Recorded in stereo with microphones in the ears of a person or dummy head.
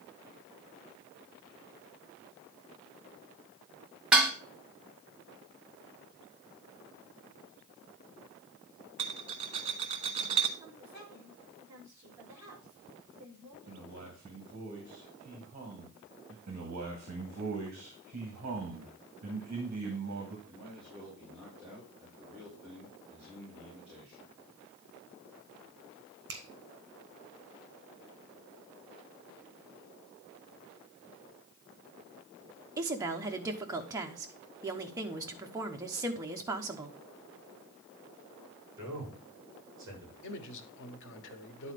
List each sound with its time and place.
4.1 s dishes clattering: centre (ahead or behind), 0.6 m
9.0 s a rattle: 25° right (ahead or behind), 1.0 m
10.6 s a woman speaking: 20° right (ahead or behind), 6 m
13.7 s a man speaking: 40° right (ahead or behind), 1.9 m
16.5 s a man speaking: 40° right (ahead or behind), 1.8 m
20.5 s a man speaking: 5° right (ahead or behind), 4.5 m
26.3 s a finger snap: 55° right (ahead or behind), 1.9 m
32.8 s a woman speaking: 15° right (ahead or behind), 1.0 m
38.8 s a man speaking: 20° right (ahead or behind), 4.5 m
40.2 s a man speaking: 70° left (ahead or behind), 1.3 m